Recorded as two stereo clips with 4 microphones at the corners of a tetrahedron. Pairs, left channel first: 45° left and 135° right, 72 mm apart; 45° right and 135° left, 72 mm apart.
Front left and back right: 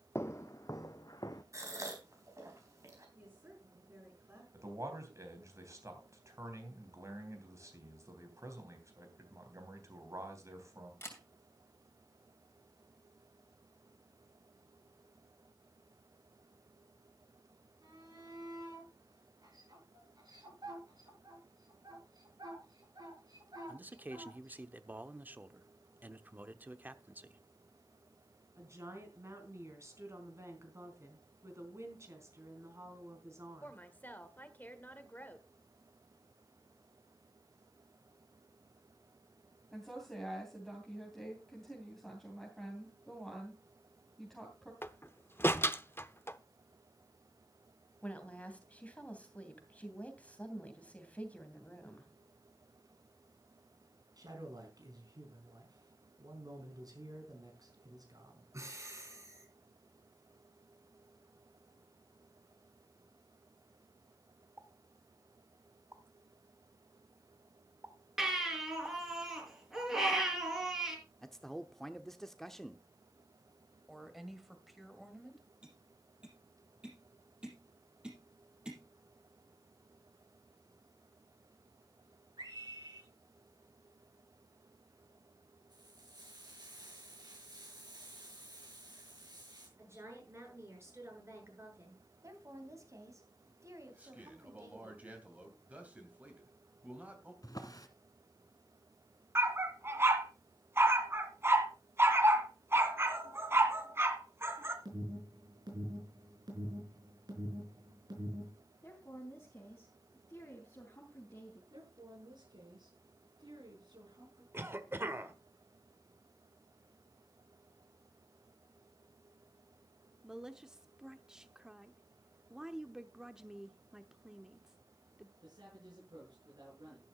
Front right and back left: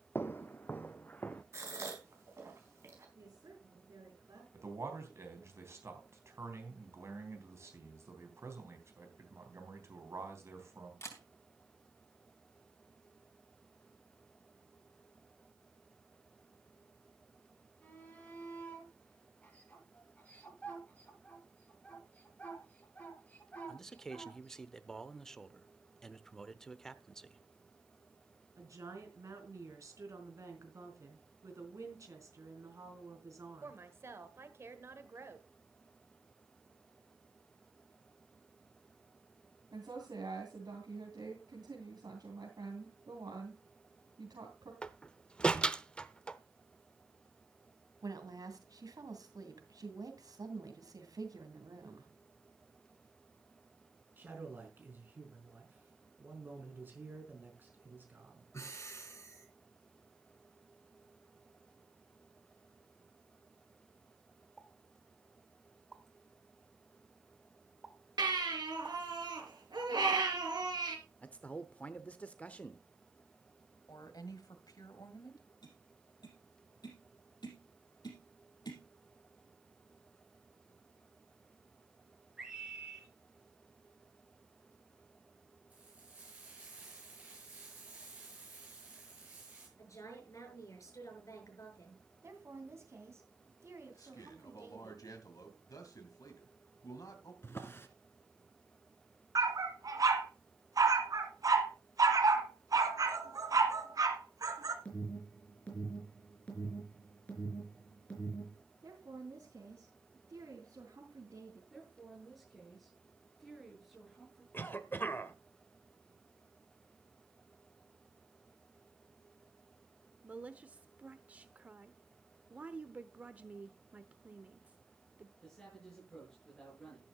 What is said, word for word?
At the water's edge, they stopped, turning and glaring into the sea as though they presently expected Montgomery to arise therefrom. On this occasion, he received a ball in the shoulder and was promoted to a captaincy. A giant mountaineer stood on the bank above him, with a Winchester in the hollow of his arm. For myself, I cared not a groat. And so say I, said Don Quixote. Continue, Sancho, my friend. Go on. You talk per- When at last she fell asleep, she waked suddenly to see a figure in the room. Shadow-like is human life. One moment it is here, the next it is gone. That's the whole point of this discussion. Or any for pure ornament? A giant mountaineer stood on the bank above him. Therefore, in this case, theory of skin of a large antelope, thus inflated, will not open. Therefore, in this case, theory of Sir Humphrey Davy. Therefore, in this case, theory of Sir Humphrey. Malicious sprite, she cried. Why do you begrudge me my playmates? The, the savages approached without running.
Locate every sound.
0.1 s footsteps: 5° left, 0.6 m; by 1.4 s 20° left, 1.3 m
1.5 s a gasp: straight behind, 4.5 m
3.1 s a woman speaking: 165° left, 5.5 m
4.5 s a man speaking: straight behind, 3.5 m
11.0 s a camera shutter: 5° right, 3 m
17.8 s a shout: 115° right, 9.5 m
23.7 s a man speaking: 120° right, 0.8 m
28.6 s a woman speaking: 175° left, 3.5 m
33.6 s a woman speaking: 100° left, 1.7 m
39.7 s a woman speaking: 130° left, 3 m
44.8 s a door slam: 20° left, 0.7 m
48.0 s a woman speaking: 115° left, 2.5 m
54.2 s a man speaking: 165° right, 4.5 m
58.5 s breathing: 90° right, 3 m
64.6 s a pop: 140° right, 1.5 m
68.2 s a baby crying: 140° left, 4.5 m
71.2 s a man speaking: 35° right, 0.7 m
73.9 s a woman speaking: 50° right, 1.9 m
75.6 s tapping: 60° right, 5 m
82.4 s a scream: 145° right, 7.5 m
85.7 s frying: 155° right, 7 m
89.8 s a woman speaking: 85° right, 7.5 m
92.2 s a woman speaking: 175° right, 3 m
93.9 s a man speaking: 70° right, 2.5 m
97.4 s a drawer: 10° left, 1.4 m
99.3 s a dog barking: 170° left, 2.0 m
104.8 s an alarm: 115° right, 5 m
108.8 s a woman speaking: 95° left, 3.5 m
111.7 s a woman speaking: 135° right, 7.5 m
114.5 s a cough: 95° right, 1.5 m
120.2 s a woman speaking: 155° left, 0.7 m
125.4 s a man speaking: 125° right, 6 m